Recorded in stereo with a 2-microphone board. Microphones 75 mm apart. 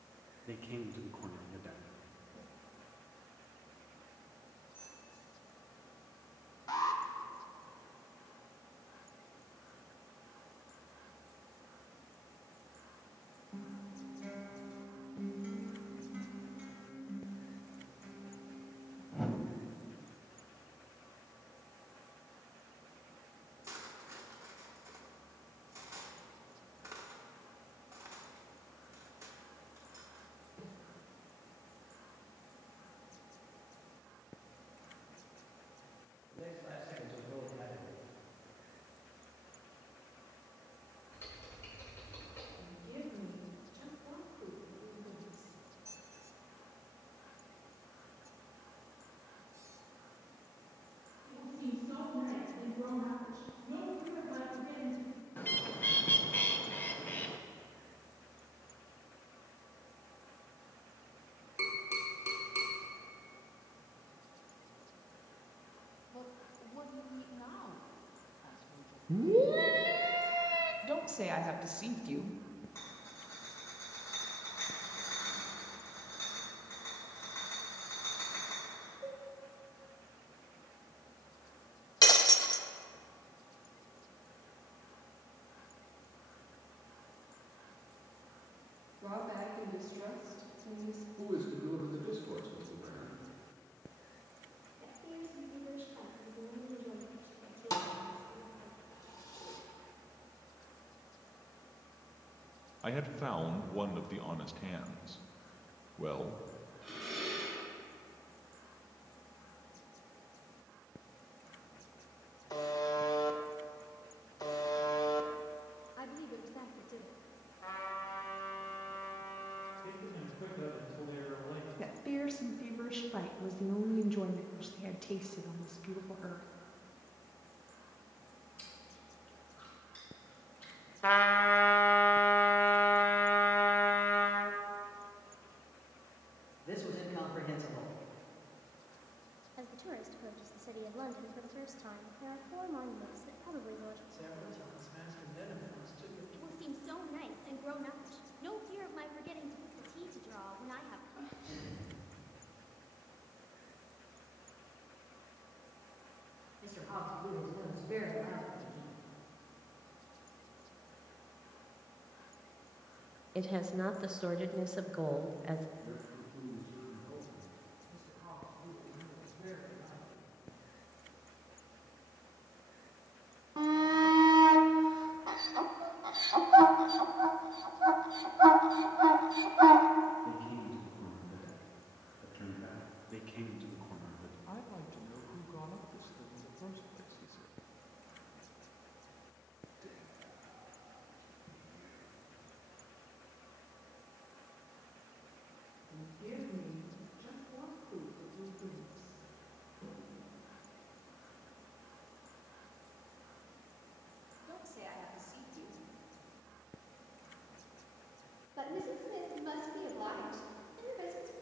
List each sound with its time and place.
0.5 s a man speaking: 30° right (ahead or behind), 0.8 m
2.4 s a snare drum: 85° right, 2.5 m
4.7 s a squeak: 30° left (ahead or behind), 3.5 m
6.7 s an alarm: 55° left (ahead or behind), 0.8 m
13.5 s a guitar: 20° right (ahead or behind), 1.5 m
19.1 s a whoosh: centre (ahead or behind), 1.0 m
23.6 s cutlery clinking: 40° right (ahead or behind), 1.3 m
30.6 s a snare drum: 35° right (ahead or behind), 2 m
36.3 s a man speaking: 15° right (ahead or behind), 2.5 m
41.1 s typing on a keyboard: 30° left (ahead or behind), 4.5 m
42.6 s a woman speaking: 80° right, 3.5 m
45.9 s a squeak: 40° right (ahead or behind), 0.6 m
51.2 s a woman speaking: 55° right (ahead or behind), 4 m
55.4 s a bird: 25° left (ahead or behind), 0.7 m
61.6 s tapping: 40° right (ahead or behind), 2.5 m
66.1 s a woman speaking: 75° left (ahead or behind), 0.9 m
69.1 s a scream: 60° right (ahead or behind), 0.8 m
70.8 s a woman speaking: 15° right (ahead or behind), 0.9 m
72.8 s a rattle: 35° left (ahead or behind), 4.5 m
79.0 s a cowbell: 30° right (ahead or behind), 3.5 m
82.0 s breaking glass: 55° left (ahead or behind), 0.6 m
89.0 s a woman speaking: 50° right (ahead or behind), 2 m
91.2 s a man speaking: 65° right (ahead or behind), 2 m
94.8 s a woman speaking: 35° right (ahead or behind), 3.5 m
97.7 s a thud: 50° left (ahead or behind), 1.3 m
102.8 s a man speaking: centre (ahead or behind), 0.5 m
106.8 s dishes clattering: centre (ahead or behind), 4.5 m
112.5 s a buzzer: 55° left (ahead or behind), 0.7 m
116.0 s a woman speaking: 60° left (ahead or behind), 0.8 m
117.6 s a trumpet: 50° left (ahead or behind), 1.3 m
119.8 s a man speaking: 90° left, 3.5 m
121.8 s a woman speaking: 10° left (ahead or behind), 0.8 m
128.6 s chewing: 20° left (ahead or behind), 3 m
131.0 s a trumpet: 25° left (ahead or behind), 0.6 m
136.7 s a man speaking: 35° left (ahead or behind), 2 m
139.6 s a woman speaking: 50° right (ahead or behind), 0.7 m
144.1 s a woman speaking: 5° right (ahead or behind), 2.5 m
146.3 s a woman speaking: 5° right (ahead or behind), 0.8 m
151.1 s a sneeze: 10° right (ahead or behind), 3 m
156.6 s a woman speaking: 35° right (ahead or behind), 3 m
163.3 s a woman speaking: 10° right (ahead or behind), 0.8 m
165.8 s a man speaking: 55° right (ahead or behind), 4 m
167.9 s a woman speaking: 85° right, 3.5 m
173.6 s a shout: 65° right (ahead or behind), 0.7 m
180.2 s a man speaking: 80° left, 1.4 m
183.1 s a man speaking: 15° right (ahead or behind), 1.4 m
184.5 s a woman speaking: 35° left (ahead or behind), 1.0 m
189.8 s whispering: 45° right (ahead or behind), 0.7 m
195.9 s a woman speaking: 45° right (ahead or behind), 3.5 m
199.8 s a toilet flushing: 5° right (ahead or behind), 1.2 m
204.4 s a woman speaking: 40° right (ahead or behind), 1.5 m
208.6 s a woman speaking: 80° right, 2 m